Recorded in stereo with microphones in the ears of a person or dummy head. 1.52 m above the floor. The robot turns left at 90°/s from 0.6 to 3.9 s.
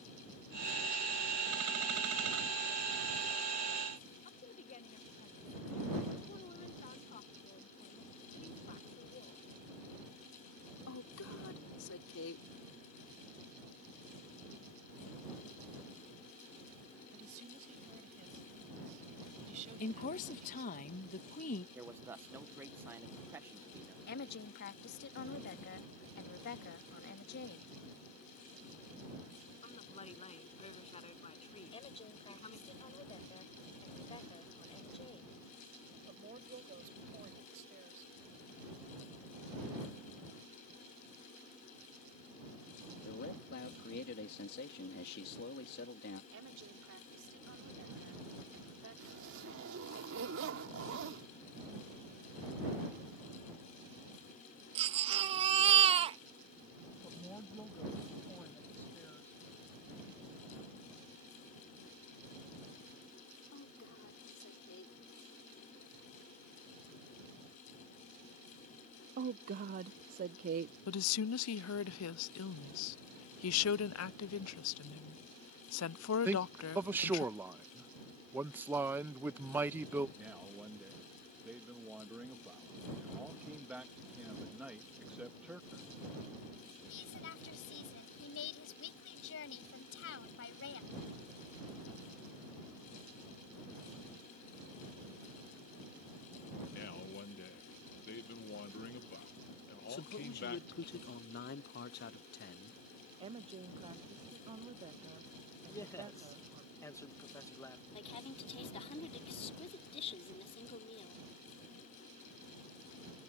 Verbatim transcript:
Oh, God, said Kate. But as soon as he heard his, he showed In course of time, the Queen... There was thus no great sign of depression between them. Emma Jane practiced it on Rebecca, and Rebecca on Emma Jane. From the bloody lane, overshadowed by trees, Emma Jane practiced it on Rebecca, and Rebecca on Emma Jane. But more Diegos were pouring up the stairs. The red cloud created a sensation as she slowly settled down. Emma Jane practiced it on Rebecca, and Rebecca. Oh, God, said Kate. But as soon as he heard of his illness, he showed an active interest in him, sent for a Think doctor... of a shoreline, once lined with mighty built... Now, one day, they'd been wandering about, and all came back to camp at night except Turkner. Season after season, he made his weekly journey from town by rail. Now, one day, they'd been wandering about, and all Suppose came back... Suppose you would put it on nine parts out of ten. Emma Jane practiced it on Rebecca. Yes, Rebecca. Answered the Professor laughing. Like having to taste a hundred exquisite dishes in a single meal.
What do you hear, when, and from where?
4.2 s a woman speaking: 50° left (ahead or behind)
10.9 s a woman speaking: 85° left
17.1 s a woman speaking: 50° right (ahead or behind)
19.8 s a woman speaking: 35° left (ahead or behind)
21.8 s a man speaking: 20° right (ahead or behind)
24.1 s a woman speaking: 65° left (ahead or behind)
29.6 s a woman speaking: 45° left (ahead or behind)
31.7 s a woman speaking: 40° left (ahead or behind)
36.1 s a woman speaking: 50° right (ahead or behind)
43.0 s a man speaking: 50° left (ahead or behind)
46.3 s a woman speaking: 65° right (ahead or behind)
49.0 s a zipper: 80° right
54.8 s a baby crying: 25° right (ahead or behind)
57.0 s a woman speaking: centre (ahead or behind)
63.5 s a woman speaking: 75° left (ahead or behind)
69.2 s a woman speaking: 55° right (ahead or behind)
70.9 s a woman speaking: 85° left
76.2 s a man speaking: 20° right (ahead or behind)
80.2 s a man speaking: 15° right (ahead or behind)
86.9 s a woman speaking: 60° left (ahead or behind)
96.7 s a man speaking: 45° left (ahead or behind)
99.9 s a man speaking: 60° left (ahead or behind)
103.2 s a woman speaking: 25° right (ahead or behind)
105.7 s a man speaking: 25° left (ahead or behind)
107.9 s a woman speaking: 25° left (ahead or behind)